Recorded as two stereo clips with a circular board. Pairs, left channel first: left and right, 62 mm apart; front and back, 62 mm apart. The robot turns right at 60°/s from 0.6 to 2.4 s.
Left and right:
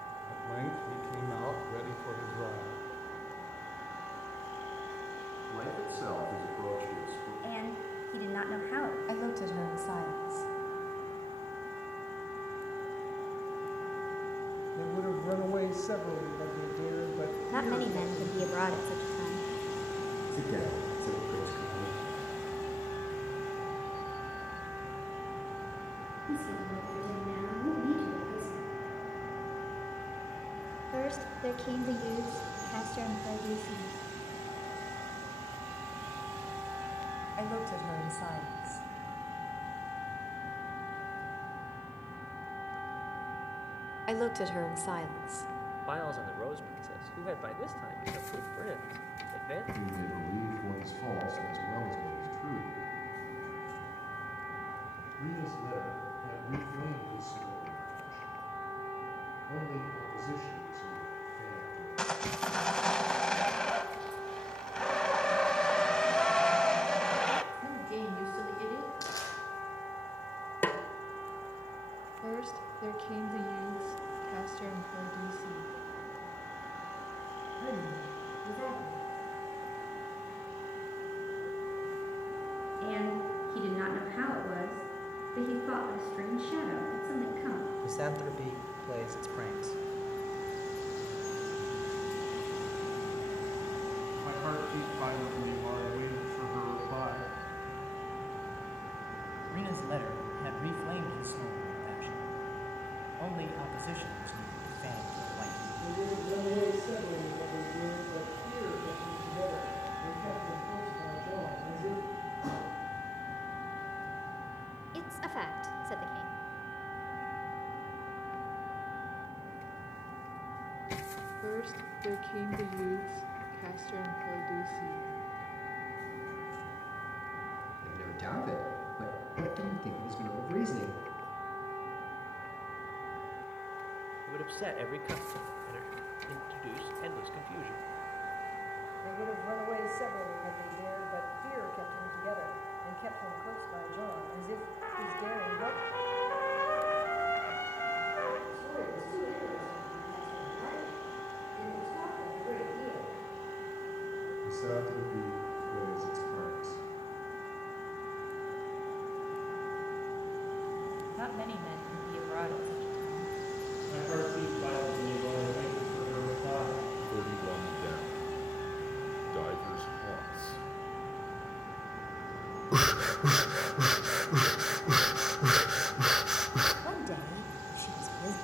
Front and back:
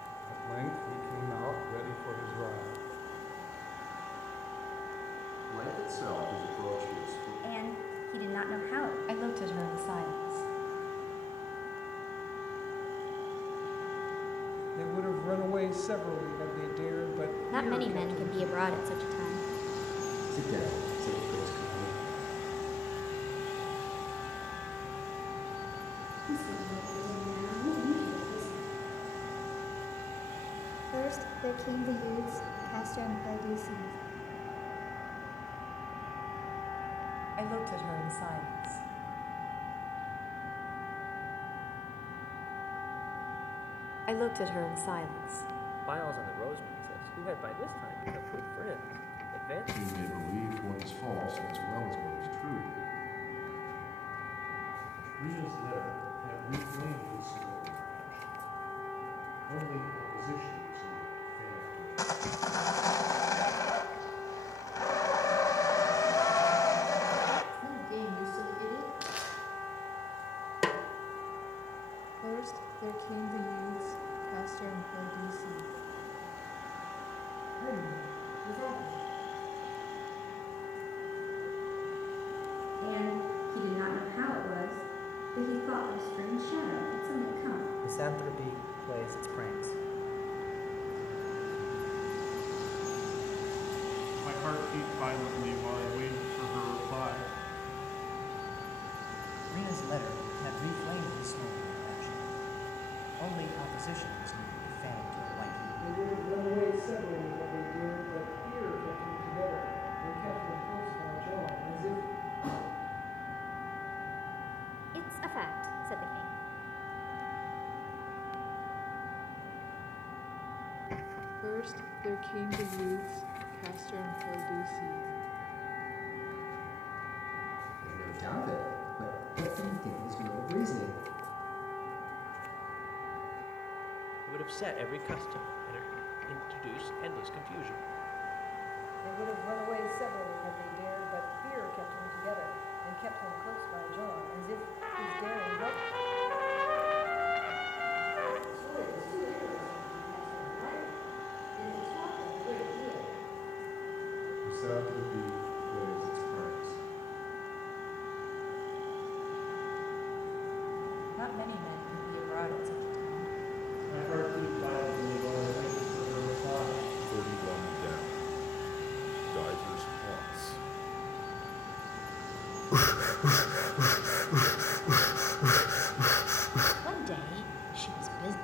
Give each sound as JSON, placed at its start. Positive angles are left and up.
{"t": 0.3, "sound": "a man speaking", "azimuth_deg": 135, "distance_m": 1.5}
{"t": 5.5, "sound": "a man speaking", "azimuth_deg": -150, "distance_m": 4.5}
{"t": 7.4, "sound": "a woman speaking", "azimuth_deg": 45, "distance_m": 2.5}
{"t": 9.1, "sound": "a woman speaking", "azimuth_deg": 105, "distance_m": 2.5}
{"t": 14.8, "sound": "a woman speaking", "azimuth_deg": 90, "distance_m": 1.9}
{"t": 17.5, "sound": "a woman speaking", "azimuth_deg": 85, "distance_m": 1.0}
{"t": 20.3, "sound": "a man speaking", "azimuth_deg": 145, "distance_m": 5.5}
{"t": 26.3, "sound": "a woman speaking", "azimuth_deg": -155, "distance_m": 9.5}
{"t": 30.9, "sound": "a woman speaking", "azimuth_deg": 15, "distance_m": 1.7}
{"t": 37.4, "sound": "a woman speaking", "azimuth_deg": 130, "distance_m": 2.0}
{"t": 44.1, "sound": "a woman speaking", "azimuth_deg": -5, "distance_m": 1.0}
{"t": 45.9, "sound": "a man speaking", "azimuth_deg": -155, "distance_m": 0.9}
{"t": 49.7, "sound": "a man speaking", "azimuth_deg": 85, "distance_m": 3.0}
{"t": 55.2, "sound": "a man speaking", "azimuth_deg": 125, "distance_m": 6.5}
{"t": 62.0, "sound": "sawing", "azimuth_deg": 15, "distance_m": 1.2}
{"t": 67.5, "sound": "a woman speaking", "azimuth_deg": -160, "distance_m": 6.0}
{"t": 69.0, "sound": "crushing", "azimuth_deg": 110, "distance_m": 5.5}
{"t": 70.6, "sound": "a snare drum", "azimuth_deg": 90, "distance_m": 1.4}
{"t": 72.2, "sound": "a woman speaking", "azimuth_deg": -15, "distance_m": 1.8}
{"t": 77.6, "sound": "a woman speaking", "azimuth_deg": 25, "distance_m": 6.5}
{"t": 82.8, "sound": "a woman speaking", "azimuth_deg": -165, "distance_m": 7.0}
{"t": 87.8, "sound": "a man speaking", "azimuth_deg": -20, "distance_m": 1.7}
{"t": 94.2, "sound": "a man speaking", "azimuth_deg": -105, "distance_m": 2.5}
{"t": 99.5, "sound": "a man speaking", "azimuth_deg": -35, "distance_m": 2.0}
{"t": 105.8, "sound": "a woman speaking", "azimuth_deg": -125, "distance_m": 8.5}
{"t": 112.4, "sound": "a thud", "azimuth_deg": -65, "distance_m": 6.5}
{"t": 114.9, "sound": "a woman speaking", "azimuth_deg": -170, "distance_m": 1.2}
{"t": 121.4, "sound": "a woman speaking", "azimuth_deg": -130, "distance_m": 0.9}
{"t": 127.8, "sound": "a man speaking", "azimuth_deg": 15, "distance_m": 5.0}
{"t": 134.3, "sound": "a man speaking", "azimuth_deg": -65, "distance_m": 1.0}
{"t": 139.0, "sound": "a woman speaking", "azimuth_deg": -130, "distance_m": 2.0}
{"t": 144.8, "sound": "a trumpet", "azimuth_deg": 100, "distance_m": 1.9}
{"t": 148.5, "sound": "a woman speaking", "azimuth_deg": -135, "distance_m": 10.0}
{"t": 154.4, "sound": "a man speaking", "azimuth_deg": -120, "distance_m": 5.5}
{"t": 161.2, "sound": "a woman speaking", "azimuth_deg": -25, "distance_m": 3.0}
{"t": 163.9, "sound": "a man speaking", "azimuth_deg": 180, "distance_m": 9.0}
{"t": 167.1, "sound": "a man speaking", "azimuth_deg": 70, "distance_m": 1.1}
{"t": 172.7, "sound": "breathing", "azimuth_deg": -10, "distance_m": 1.1}
{"t": 176.8, "sound": "a woman speaking", "azimuth_deg": 70, "distance_m": 1.7}